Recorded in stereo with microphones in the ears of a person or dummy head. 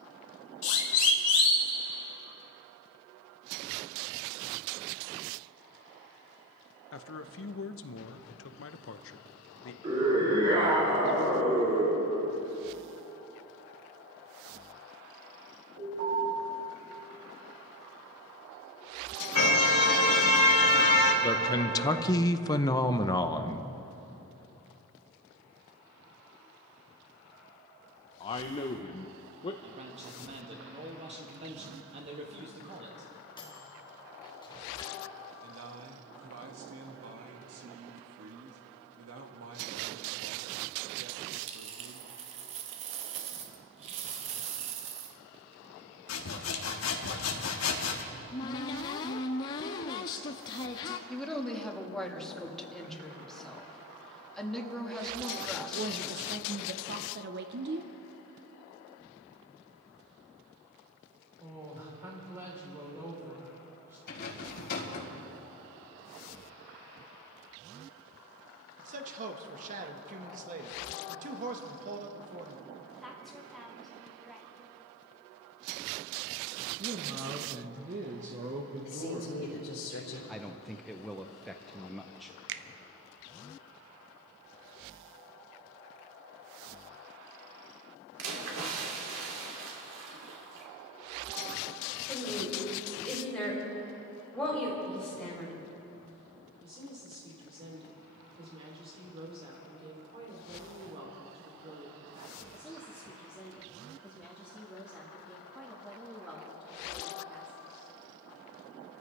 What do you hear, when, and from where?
0.6 s a siren: 45° left (ahead or behind), 2.5 m; by 1.7 s 65° left (ahead or behind), 3 m
6.9 s a man speaking: 70° left (ahead or behind), 0.8 m
9.8 s a scream: 30° right (ahead or behind), 3 m
15.8 s an alarm: 80° right, 6.5 m
19.4 s a car horn: 80° left, 3.5 m
21.2 s a man speaking: 25° left (ahead or behind), 0.6 m
28.2 s a man speaking: 25° left (ahead or behind), 0.6 m
29.6 s a man speaking: 40° right (ahead or behind), 2 m
33.4 s a microwave: 20° left (ahead or behind), 1.2 m
35.4 s a man speaking: 75° right (ahead or behind), 1.8 m
41.3 s a dropped coin: 35° right (ahead or behind), 0.6 m
46.1 s sawing: 80° left, 1.7 m
48.1 s a cupboard door: 20° left (ahead or behind), 0.6 m
51.1 s a woman speaking: 5° left (ahead or behind), 1.8 m
55.7 s a woman speaking: 55° right (ahead or behind), 0.8 m
61.4 s a man speaking: 20° right (ahead or behind), 4 m
64.1 s a rattle: 65° left (ahead or behind), 2.5 m
68.8 s a man speaking: 45° right (ahead or behind), 1.5 m
72.9 s a woman speaking: 5° right (ahead or behind), 2.5 m
76.8 s a man speaking: 40° right (ahead or behind), 1.4 m
78.8 s a man speaking: 75° left (ahead or behind), 4 m
80.3 s a man speaking: 5° right (ahead or behind), 0.6 m
82.5 s a finger snap: 65° right (ahead or behind), 0.7 m
88.2 s a splash: 75° right (ahead or behind), 2.5 m
92.1 s a woman speaking: centre (ahead or behind), 5.5 m
96.6 s a woman speaking: 35° right (ahead or behind), 3 m
102.5 s a woman speaking: centre (ahead or behind), 1.6 m